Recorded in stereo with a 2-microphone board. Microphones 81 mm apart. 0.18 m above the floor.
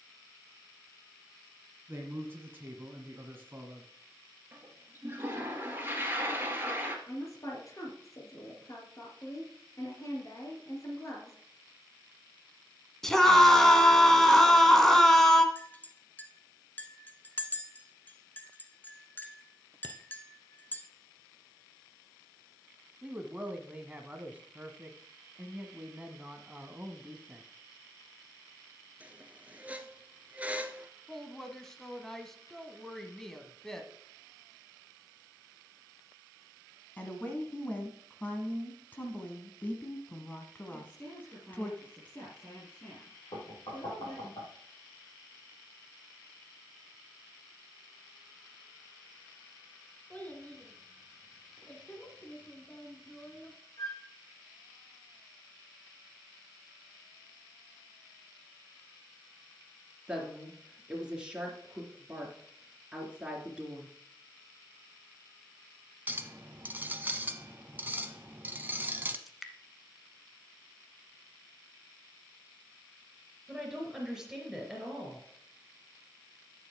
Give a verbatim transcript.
They move to the table and the others follow. "I must buy a trunk," said Juliet Cloud thoughtfully, "and a handbag and some gloves." We would willingly have others perfect, and yet we mend not our own defects. Cold weather, snow, and ice don't worry me a bit. And away he went, climbing, tumbling, leaping from rock to rock. It stands for financial success, I understand. But okay. Wait a minute. Is someone finishing Ben Julia? Suddenly, there was a sharp, quick bark outside the door. But I don't understand it at all.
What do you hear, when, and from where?
1.9 s a man speaking: 25° right (ahead or behind), 1.8 m
4.5 s a toilet flushing: 30° right (ahead or behind), 2 m
7.1 s a woman speaking: 45° left (ahead or behind), 3.5 m
13.0 s a scream: 5° left (ahead or behind), 1.4 m
15.6 s a clink: 20° left (ahead or behind), 1.0 m
19.8 s tapping: 70° right (ahead or behind), 0.9 m
23.0 s a man speaking: 15° right (ahead or behind), 1.1 m
29.0 s a squeak: 15° right (ahead or behind), 0.8 m
31.1 s a woman speaking: 5° left (ahead or behind), 1.1 m
37.0 s a woman speaking: 20° left (ahead or behind), 1.4 m
40.7 s a woman speaking: 20° left (ahead or behind), 4.5 m
43.3 s knocking: 75° left (ahead or behind), 5.5 m
50.1 s a child speaking: 20° left (ahead or behind), 1.4 m
53.8 s a flute: 50° left (ahead or behind), 6 m
60.1 s a woman speaking: 10° right (ahead or behind), 2.5 m
66.1 s a clink: 20° right (ahead or behind), 0.9 m
69.3 s dripping: centre (ahead or behind), 0.9 m
73.5 s a woman speaking: 5° right (ahead or behind), 3 m